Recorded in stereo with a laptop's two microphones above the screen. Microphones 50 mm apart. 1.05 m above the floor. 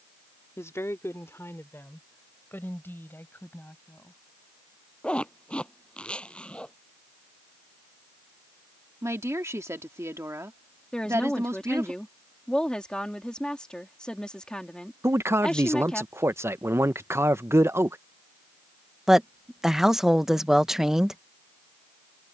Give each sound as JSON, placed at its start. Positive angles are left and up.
{"t": 0.6, "sound": "a woman speaking", "side_deg": 80}
{"t": 5.0, "sound": "a zipper", "side_deg": 25}
{"t": 9.0, "sound": "a woman speaking", "side_deg": -80}
{"t": 10.9, "sound": "a woman speaking", "side_deg": 20}
{"t": 15.0, "sound": "a man speaking", "side_deg": -65}
{"t": 19.1, "sound": "a woman speaking", "side_deg": -10}